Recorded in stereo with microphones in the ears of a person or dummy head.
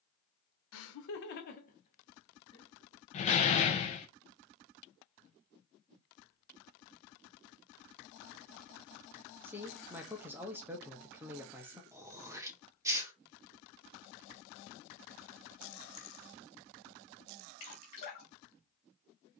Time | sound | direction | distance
0.7 | laughter | 80° left | 0.8 m
3.1 | a door slam | 40° left (ahead or behind) | 0.6 m
9.4 | a man speaking | 10° right (ahead or behind) | 0.6 m
11.9 | throat clearing | 15° right (ahead or behind) | 0.9 m
17.6 | dripping | 40° left (ahead or behind) | 2 m